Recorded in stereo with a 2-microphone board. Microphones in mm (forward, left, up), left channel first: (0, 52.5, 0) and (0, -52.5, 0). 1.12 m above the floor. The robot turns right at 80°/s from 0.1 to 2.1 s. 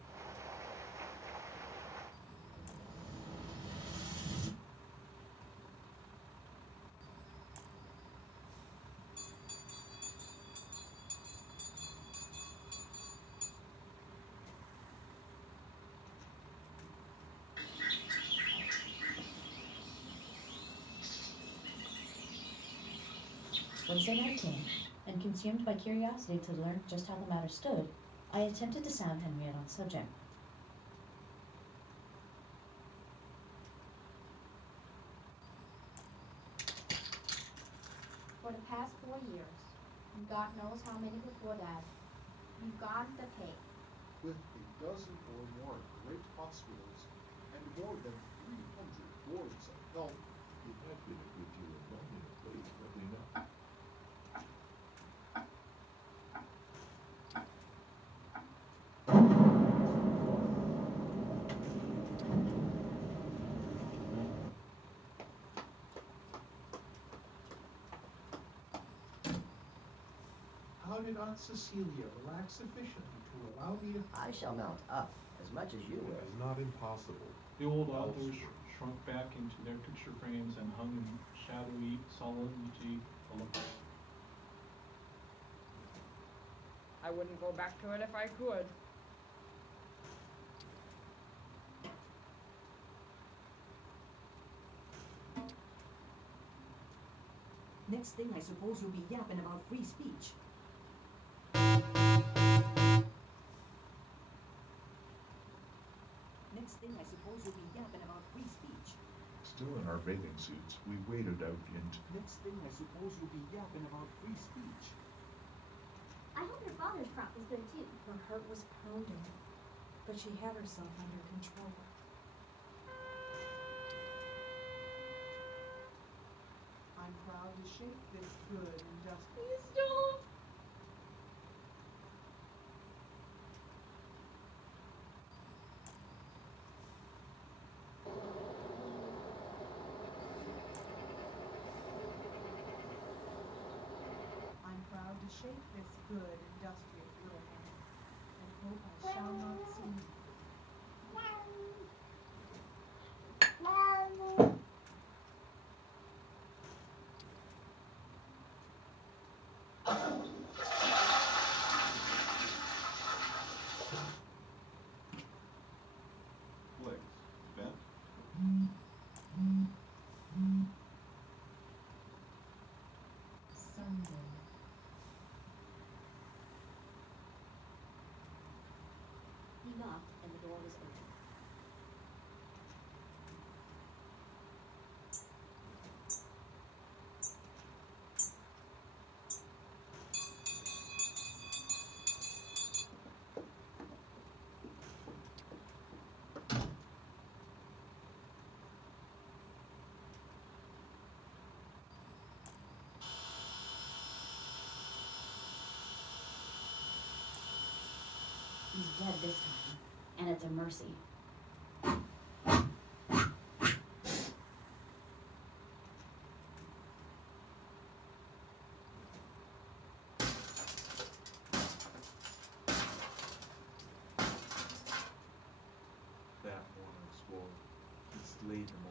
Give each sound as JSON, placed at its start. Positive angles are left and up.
{"t": 2.3, "sound": "an explosion", "side_deg": -45, "distance_m": 1.0}
{"t": 9.2, "sound": "a bell", "side_deg": -50, "distance_m": 2.5}
{"t": 17.6, "sound": "a bird", "side_deg": 40, "distance_m": 1.0}
{"t": 23.9, "sound": "a woman speaking", "side_deg": 65, "distance_m": 1.2}
{"t": 36.6, "sound": "crushing", "side_deg": -45, "distance_m": 2.0}
{"t": 38.4, "sound": "a woman speaking", "side_deg": -30, "distance_m": 1.0}
{"t": 44.2, "sound": "a man speaking", "side_deg": -35, "distance_m": 1.5}
{"t": 50.6, "sound": "a man speaking", "side_deg": -60, "distance_m": 2.0}
{"t": 53.3, "sound": "ticking", "side_deg": -35, "distance_m": 1.0}
{"t": 59.1, "sound": "a door slam", "side_deg": -25, "distance_m": 1.9}
{"t": 65.2, "sound": "running footsteps", "side_deg": -20, "distance_m": 1.2}
{"t": 69.2, "sound": "a door slam", "side_deg": 60, "distance_m": 0.8}
{"t": 70.8, "sound": "a man speaking", "side_deg": -30, "distance_m": 2.5}
{"t": 74.1, "sound": "a man speaking", "side_deg": -15, "distance_m": 0.8}
{"t": 76.0, "sound": "a man speaking", "side_deg": 30, "distance_m": 1.1}
{"t": 77.6, "sound": "a man speaking", "side_deg": -15, "distance_m": 1.6}
{"t": 83.5, "sound": "a snare drum", "side_deg": 25, "distance_m": 1.2}
{"t": 87.0, "sound": "a woman speaking", "side_deg": 15, "distance_m": 0.5}
{"t": 91.8, "sound": "a snare drum", "side_deg": -60, "distance_m": 2.0}
{"t": 95.4, "sound": "a snare drum", "side_deg": -55, "distance_m": 2.0}
{"t": 97.9, "sound": "a man speaking", "side_deg": -55, "distance_m": 2.0}
{"t": 101.5, "sound": "an alarm", "side_deg": 0, "distance_m": 0.9}
{"t": 106.5, "sound": "a man speaking", "side_deg": 70, "distance_m": 0.9}
{"t": 109.4, "sound": "a man speaking", "side_deg": -30, "distance_m": 0.9}
{"t": 112.1, "sound": "a man speaking", "side_deg": 60, "distance_m": 1.3}
{"t": 116.3, "sound": "a woman speaking", "side_deg": -35, "distance_m": 2.0}
{"t": 118.1, "sound": "a woman speaking", "side_deg": -45, "distance_m": 1.5}
{"t": 122.9, "sound": "a trumpet", "side_deg": -10, "distance_m": 1.9}
{"t": 127.0, "sound": "a woman speaking", "side_deg": -60, "distance_m": 2.0}
{"t": 129.4, "sound": "crying", "side_deg": -60, "distance_m": 2.5}
{"t": 138.1, "sound": "a bird", "side_deg": 55, "distance_m": 0.5}
{"t": 144.6, "sound": "a woman speaking", "side_deg": 5, "distance_m": 1.3}
{"t": 149.0, "sound": "a cat meowing", "side_deg": 55, "distance_m": 0.9}
{"t": 153.4, "sound": "tapping", "side_deg": -75, "distance_m": 0.9}
{"t": 159.8, "sound": "a toilet flushing", "side_deg": 45, "distance_m": 0.9}
{"t": 165.1, "sound": "writing", "side_deg": -45, "distance_m": 3.0}
{"t": 166.8, "sound": "a man speaking", "side_deg": -25, "distance_m": 2.5}
{"t": 168.3, "sound": "a phone buzzing", "side_deg": -20, "distance_m": 1.3}
{"t": 173.5, "sound": "a woman speaking", "side_deg": -25, "distance_m": 2.5}
{"t": 179.6, "sound": "a woman speaking", "side_deg": -45, "distance_m": 2.5}
{"t": 185.1, "sound": "hammering", "side_deg": -55, "distance_m": 3.0}
{"t": 190.1, "sound": "a bell", "side_deg": -35, "distance_m": 1.5}
{"t": 192.9, "sound": "running footsteps", "side_deg": 30, "distance_m": 1.5}
{"t": 196.5, "sound": "a door slam", "side_deg": 50, "distance_m": 1.0}
{"t": 203.0, "sound": "a bell", "side_deg": -50, "distance_m": 1.4}
{"t": 208.7, "sound": "a woman speaking", "side_deg": -55, "distance_m": 3.0}
{"t": 211.8, "sound": "a whoosh", "side_deg": 15, "distance_m": 0.7}
{"t": 214.0, "sound": "breathing", "side_deg": -30, "distance_m": 2.5}
{"t": 220.2, "sound": "breaking glass", "side_deg": -40, "distance_m": 0.9}
{"t": 226.4, "sound": "a man speaking", "side_deg": -5, "distance_m": 1.7}